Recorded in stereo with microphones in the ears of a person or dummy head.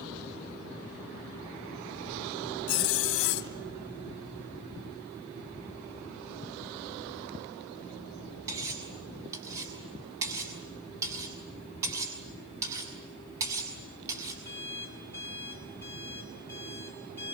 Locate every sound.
2.7 s a zipper: 70° left (ahead or behind), 2.5 m
8.5 s cutlery clinking: 20° right (ahead or behind), 6.5 m
14.4 s an alarm clock: 15° left (ahead or behind), 7.5 m